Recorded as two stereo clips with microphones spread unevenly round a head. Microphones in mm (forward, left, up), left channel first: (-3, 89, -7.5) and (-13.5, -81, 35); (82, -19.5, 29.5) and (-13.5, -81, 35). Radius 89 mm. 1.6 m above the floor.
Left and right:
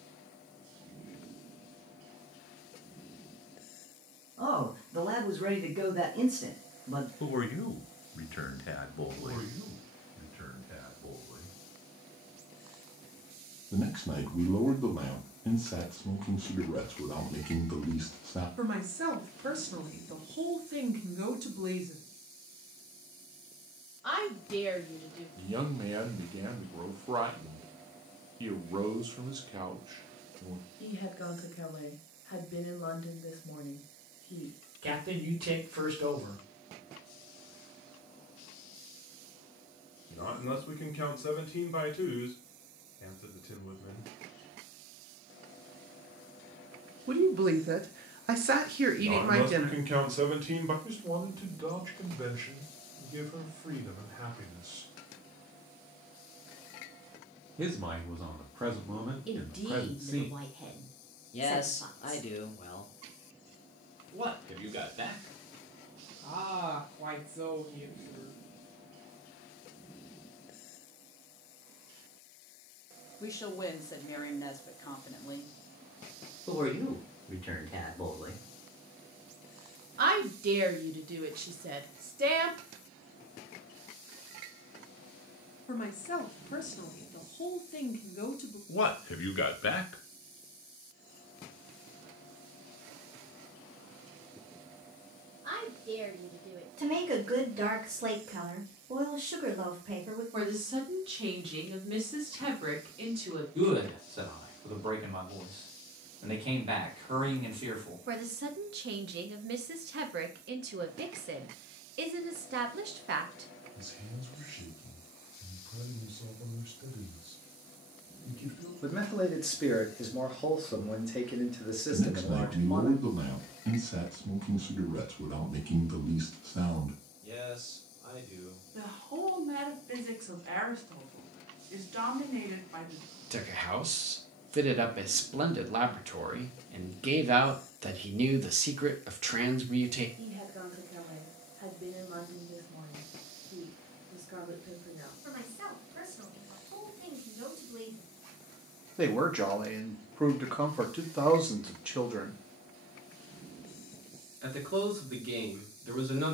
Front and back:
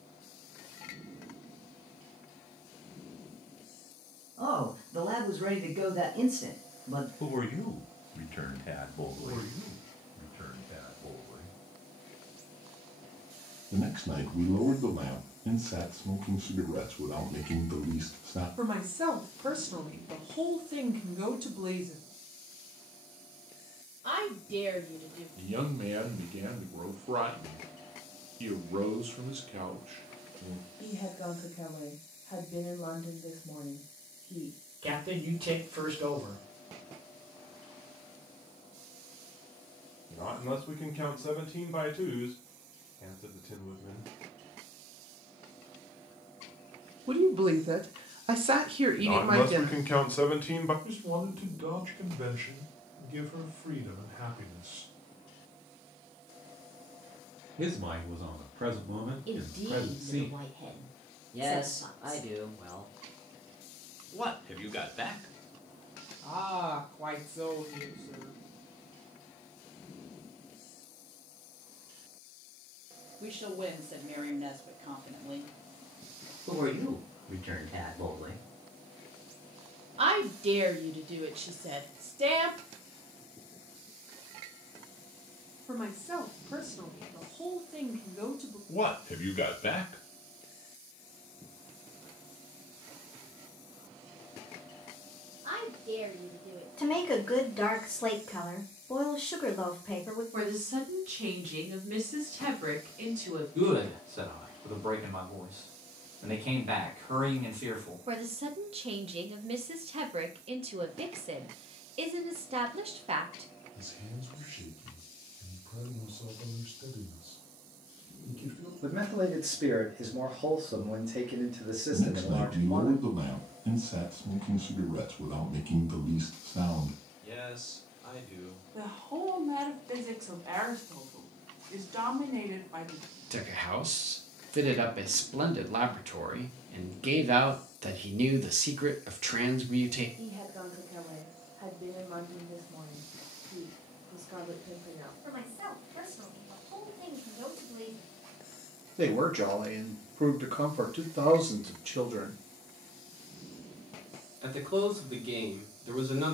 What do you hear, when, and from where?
4.4 s a man speaking: 125° right, 1.1 m
7.2 s a man speaking: 60° left, 0.5 m
9.2 s a man speaking: 105° right, 1.5 m
13.7 s a man speaking: 175° left, 0.7 m
18.6 s a woman speaking: 105° right, 1.0 m
24.0 s a woman speaking: 175° left, 1.2 m
25.4 s a man speaking: 145° right, 0.5 m
30.8 s a woman speaking: 95° left, 0.8 m
34.8 s a man speaking: 110° right, 1.7 m
40.1 s a man speaking: 100° left, 0.8 m
47.1 s a woman speaking: 115° right, 0.6 m
49.0 s a man speaking: 40° right, 0.9 m
50.8 s a man speaking: 165° right, 1.4 m
57.6 s a man speaking: 170° right, 0.7 m
59.3 s a woman speaking: 170° right, 0.8 m
61.3 s a man speaking: 135° left, 0.6 m
64.1 s a man speaking: 55° right, 0.7 m
66.2 s a woman speaking: 75° right, 0.7 m
73.2 s a woman speaking: 160° left, 0.6 m
76.5 s a man speaking: 175° left, 0.9 m
80.0 s a woman speaking: 120° right, 0.7 m
85.7 s a woman speaking: 130° left, 0.6 m
88.7 s a man speaking: 70° left, 0.6 m
95.4 s a woman speaking: 135° right, 1.0 m
96.8 s a woman speaking: 40° right, 0.8 m
100.3 s a woman speaking: 150° right, 1.3 m
103.5 s a man speaking: 145° right, 1.4 m
108.1 s a woman speaking: 115° right, 0.6 m
113.8 s a man speaking: 120° right, 1.6 m
118.8 s a man speaking: 175° left, 0.6 m
121.9 s a man speaking: 110° right, 2.0 m
127.2 s a man speaking: 45° right, 0.8 m
128.7 s a woman speaking: 90° right, 1.2 m
133.3 s a man speaking: 145° right, 0.7 m
140.2 s a woman speaking: 95° right, 1.3 m
145.2 s a woman speaking: 110° right, 1.8 m
149.0 s a man speaking: 165° right, 0.7 m
154.4 s a man speaking: 115° right, 1.4 m